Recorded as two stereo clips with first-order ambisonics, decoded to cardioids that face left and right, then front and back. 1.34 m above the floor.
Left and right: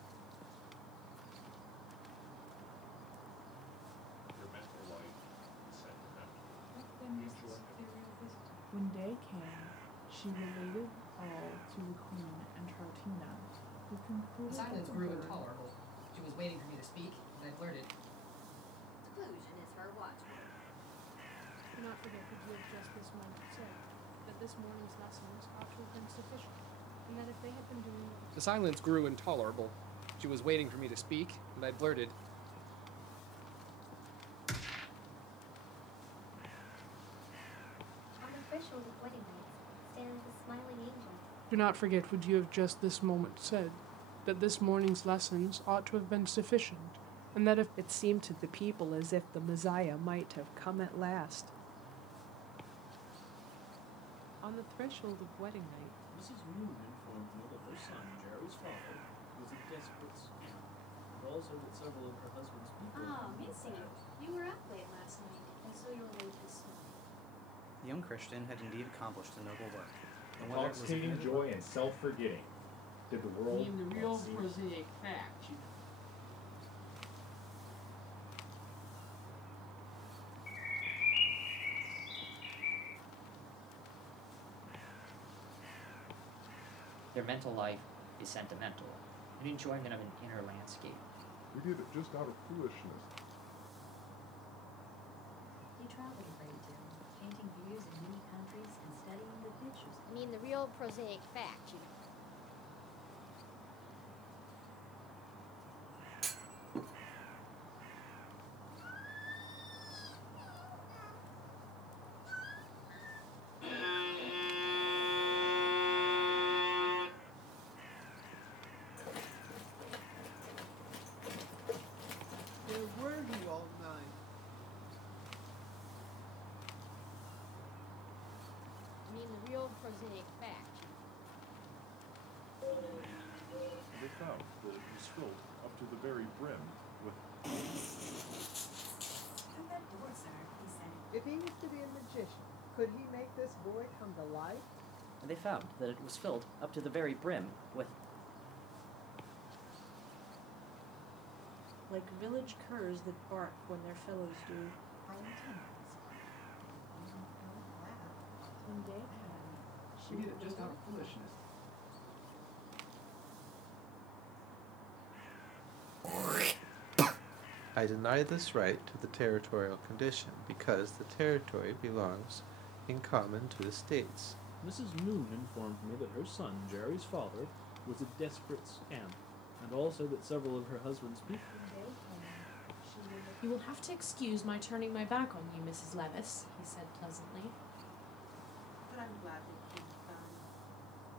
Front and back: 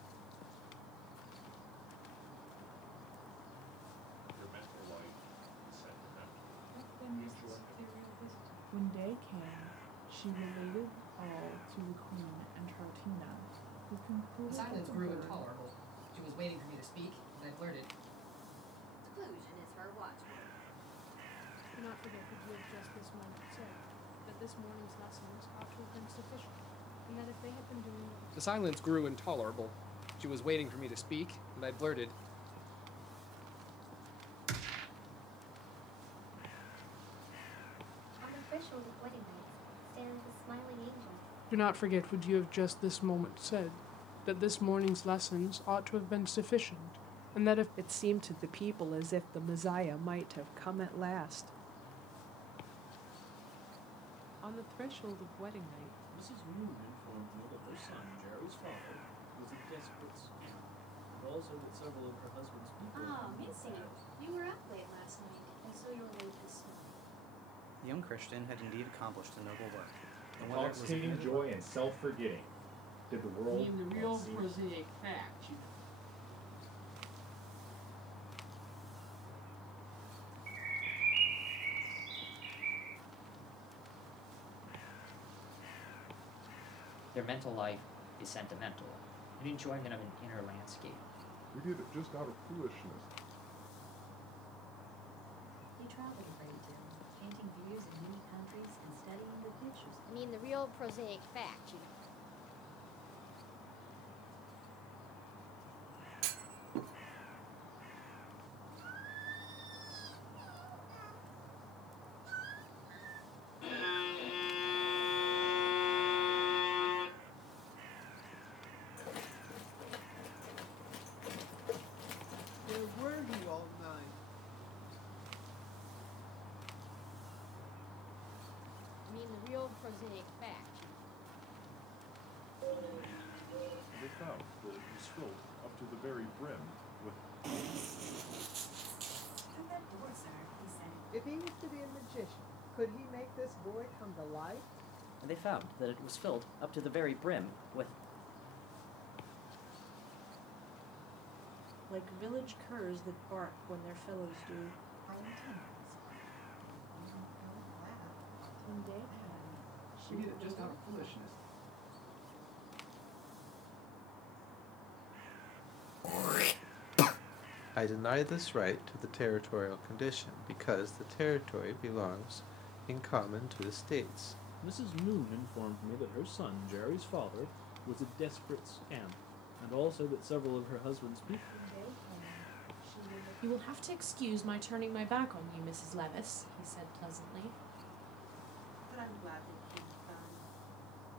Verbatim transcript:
When day came, she related all to the queen and Troutina, who concluded silence grew intolerable. She was waiting for me to speak, and I blurted, "Seclusion is for watchmen." Do not forget what you have just this moment said, that this morning's lessons ought to have been sufficient, and that if they had been doing... The silence grew intolerable. She was waiting for me to speak, and I blurted, Do not forget what you have just this moment said, that this morning's lessons ought to have been sufficient, and that if it seemed to the people as if the Messiah might have come at last. On the threshold of wedding night, Missus Moon informed me that her son, Jerry's father, was a desperate schemer, and also that several of her husband's people... Ah, Missy, you were up late last night, and so you were late this morning. The young Christian had indeed accomplished a noble work. Intoxicating joy and self-forgetting. Did the world... I mean the real prosaic fact. You... Their mental life is sentimental, an enjoyment of an inner landscape. We did it just out of foolishness. They traveled a great deal, painting views in many countries and studying the pictures. I mean the real prosaic fact, you know. Prosaic fact. They found that it was filled up to the very brim with... Shut that door, sir, he said. If he was to be a magician, could he make this boy come to life? And they found that it was filled up to the very brim with... Like village curs that bark when their fellows do. One day, we did it just out of foolishness. I deny this right to the territorial condition because the territory belongs in common to the states. Missus Moon informed me that her son, Jerry's father, was a desperate scamp, and also that several of her husband's people... You will have to excuse my turning my back on you, Missus Levis, he said pleasantly. But I'm glad that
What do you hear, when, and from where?
4.4 s a man speaking: 160° left, 6 m
6.7 s a woman speaking: 160° left, 5 m
8.7 s a woman speaking: 175° left, 1.4 m
14.5 s a man speaking: 130° left, 6 m
19.0 s a woman speaking: 130° left, 3.5 m
21.8 s a woman speaking: 50° right, 1.3 m
28.4 s a man speaking: 70° right, 0.6 m
34.5 s a gunshot: straight behind, 1.4 m
38.2 s a woman speaking: 135° left, 5.5 m
41.5 s a woman speaking: 55° right, 0.6 m
47.8 s a woman speaking: 125° right, 0.7 m
54.4 s a woman speaking: 100° right, 0.7 m
56.1 s a man speaking: 145° left, 6 m
62.9 s a woman speaking: 160° left, 7.5 m
67.8 s a man speaking: straight behind, 1.0 m
70.4 s a man speaking: 125° left, 1.4 m
73.5 s a woman speaking: 140° left, 8 m
80.5 s a bird: 140° left, 5 m
87.2 s a man speaking: 60° right, 2.0 m
91.5 s a man speaking: 100° left, 0.8 m
95.8 s a woman speaking: 160° left, 7 m
100.1 s a woman speaking: 50° left, 0.5 m
106.2 s a clunk: 165° right, 0.6 m
108.8 s singing: 140° left, 9 m
113.6 s a violin: 40° left, 2.5 m
119.0 s a rattle: 40° left, 1.6 m
122.7 s a man speaking: 35° right, 1.8 m
129.1 s a woman speaking: 45° left, 1.2 m
132.6 s a bird: 160° left, 2 m
133.9 s a man speaking: 80° right, 1.6 m
137.4 s running footsteps: 170° left, 1.5 m; by 139.4 s 140° left, 2 m
139.5 s a woman speaking: 140° left, 7 m
141.1 s a woman speaking: 80° left, 0.8 m
145.2 s a man speaking: 20° right, 1.1 m
151.9 s a woman speaking: 125° right, 1.4 m
155.1 s a woman speaking: 170° left, 6 m
158.7 s a woman speaking: 155° left, 1.8 m
160.1 s a man speaking: 145° left, 8 m
166.0 s throat clearing: 20° right, 0.6 m
167.8 s a man speaking: 60° right, 0.8 m
174.6 s a man speaking: 20° left, 0.7 m
181.5 s a woman speaking: 155° left, 5.5 m
183.4 s a woman speaking: 145° left, 1.5 m
188.9 s a woman speaking: 145° left, 8.5 m